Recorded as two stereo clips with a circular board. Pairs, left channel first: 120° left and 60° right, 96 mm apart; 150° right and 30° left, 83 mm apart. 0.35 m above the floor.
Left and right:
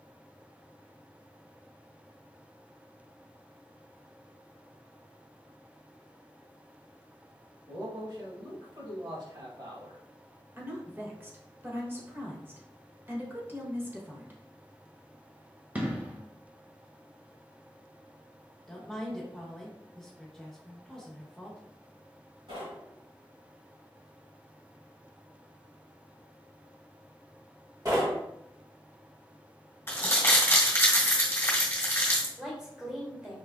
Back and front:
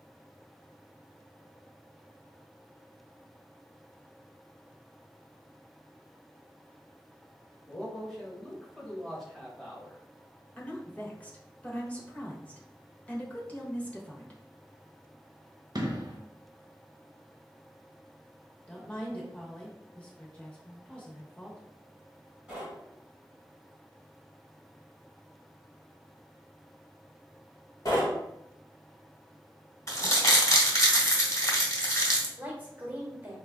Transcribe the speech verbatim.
Oh, Moshe, look for the lost half hour. I'm not vexed, but I'm surprised, and a good deal mystified. Don't mind it, Polly, whispered Jasper. It wasn't her fault. Lights gleamed there,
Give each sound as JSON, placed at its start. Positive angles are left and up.
{"t": 7.7, "sound": "a man speaking", "azimuth_deg": -65, "distance_m": 1.4}
{"t": 10.6, "sound": "a woman speaking", "azimuth_deg": -100, "distance_m": 0.9}
{"t": 15.8, "sound": "an explosion", "azimuth_deg": 10, "distance_m": 0.8}
{"t": 18.7, "sound": "a woman speaking", "azimuth_deg": -170, "distance_m": 0.9}
{"t": 22.5, "sound": "knocking", "azimuth_deg": -50, "distance_m": 1.9}
{"t": 27.9, "sound": "knocking", "azimuth_deg": -105, "distance_m": 1.4}
{"t": 29.9, "sound": "crumpling", "azimuth_deg": 180, "distance_m": 1.4}
{"t": 32.4, "sound": "a woman speaking", "azimuth_deg": 10, "distance_m": 1.4}